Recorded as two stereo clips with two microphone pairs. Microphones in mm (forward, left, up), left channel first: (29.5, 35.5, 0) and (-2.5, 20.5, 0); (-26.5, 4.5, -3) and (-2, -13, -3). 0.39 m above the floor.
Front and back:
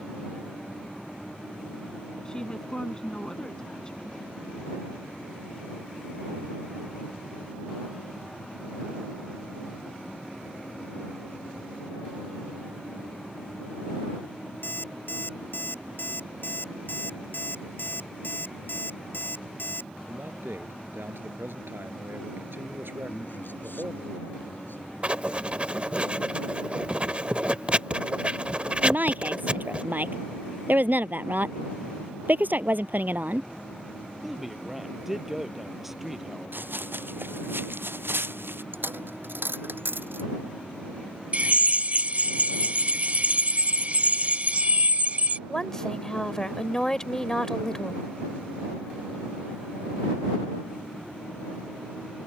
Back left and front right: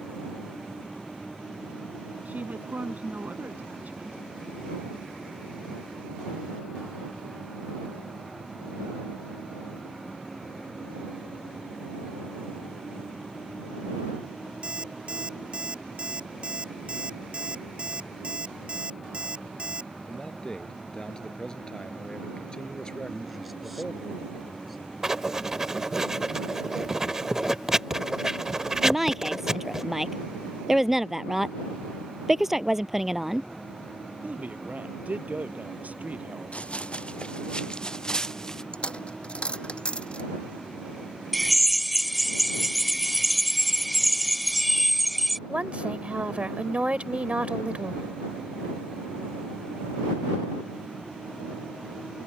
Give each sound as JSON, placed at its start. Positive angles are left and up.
{"t": 2.2, "sound": "a woman speaking", "azimuth_deg": -40}
{"t": 14.6, "sound": "an alarm clock", "azimuth_deg": 10}
{"t": 20.1, "sound": "a man speaking", "azimuth_deg": -155}
{"t": 23.1, "sound": "a man speaking", "azimuth_deg": 50}
{"t": 25.0, "sound": "writing", "azimuth_deg": -105}
{"t": 28.8, "sound": "a woman speaking", "azimuth_deg": -120}
{"t": 34.2, "sound": "a man speaking", "azimuth_deg": -70}
{"t": 36.5, "sound": "running footsteps", "azimuth_deg": -175}
{"t": 38.7, "sound": "a dropped coin", "azimuth_deg": -165}
{"t": 41.3, "sound": "a drill", "azimuth_deg": -125}
{"t": 45.5, "sound": "a woman speaking", "azimuth_deg": -35}